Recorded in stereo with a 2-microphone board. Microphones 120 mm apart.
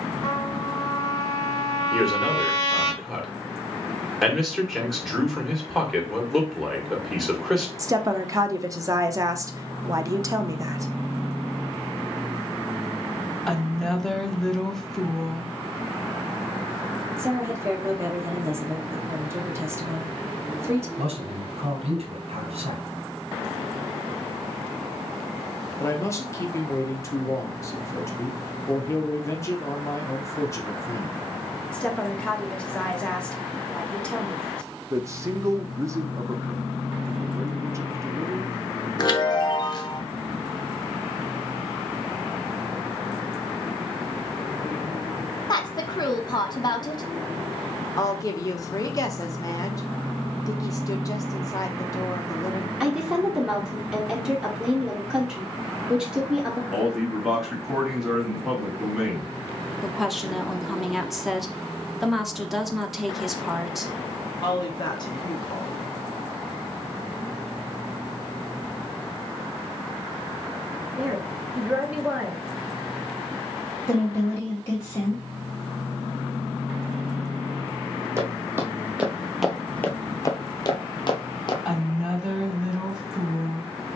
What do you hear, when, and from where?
0.2 s a trumpet: 35° left (ahead or behind), 1.4 m
1.9 s a man speaking: centre (ahead or behind), 1.6 m
7.8 s a woman speaking: 30° right (ahead or behind), 0.6 m
13.5 s a woman speaking: 5° left (ahead or behind), 0.8 m
17.2 s a woman speaking: 25° right (ahead or behind), 0.6 m
21.0 s a man speaking: 70° right (ahead or behind), 2.5 m
25.8 s a man speaking: 25° left (ahead or behind), 1.0 m
31.7 s a woman speaking: 10° left (ahead or behind), 1.1 m
34.9 s a man speaking: 25° right (ahead or behind), 0.7 m
39.0 s a chime: 40° left (ahead or behind), 0.8 m
45.5 s a woman speaking: 40° left (ahead or behind), 0.9 m
48.0 s a woman speaking: 30° left (ahead or behind), 0.9 m
52.8 s a woman speaking: 5° right (ahead or behind), 1.7 m
56.7 s a man speaking: 5° right (ahead or behind), 2.0 m
59.8 s a woman speaking: centre (ahead or behind), 0.8 m
64.4 s a woman speaking: 40° left (ahead or behind), 0.9 m
71.0 s a woman speaking: 15° right (ahead or behind), 0.8 m
73.9 s a woman speaking: 25° left (ahead or behind), 1.6 m
78.2 s footsteps: 25° right (ahead or behind), 1.2 m; by 81.5 s 45° left (ahead or behind), 1.1 m
81.7 s a woman speaking: 5° right (ahead or behind), 1.8 m